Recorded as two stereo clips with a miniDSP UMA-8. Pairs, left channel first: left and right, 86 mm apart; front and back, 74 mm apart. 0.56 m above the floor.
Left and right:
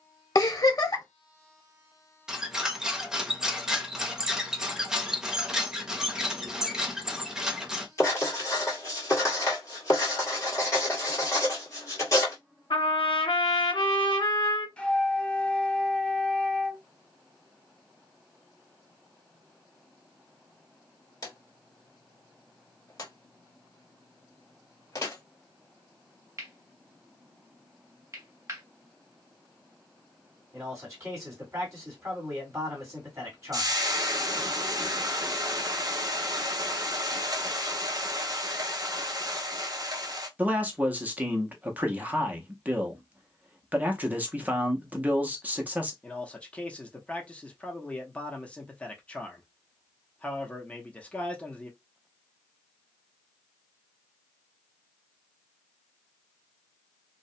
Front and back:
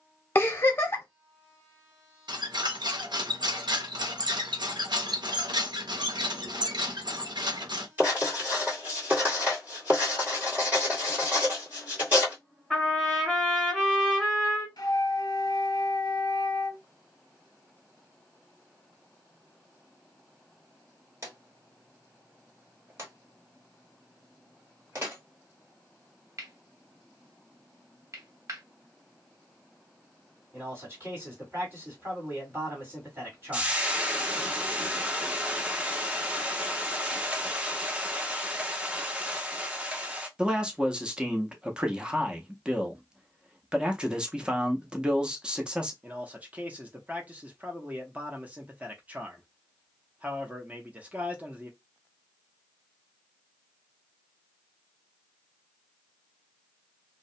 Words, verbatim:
In all such cases, the practice is probably at bottom a sympathetic charm. The last was esteemed a pretty high bill, but after this we found the bill's success. In all such cases, the practice is probably at bottom a sympathetic charm. However, it may be disguised under the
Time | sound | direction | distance
0.3 | a giggle | 55° left | 0.7 m
2.3 | a squeak | 170° right | 0.6 m
8.0 | writing | 125° left | 1.8 m
12.7 | a trumpet | 95° left | 1.4 m
14.8 | a flute | 15° left | 0.6 m
21.2 | a drawer | 135° left | 1.5 m
26.4 | cutlery clinking | 140° right | 0.7 m
30.5 | a man speaking | 135° right | 1.6 m
33.5 | frying | 115° right | 0.5 m
40.4 | a man speaking | 125° right | 0.6 m
46.0 | a man speaking | 145° left | 0.7 m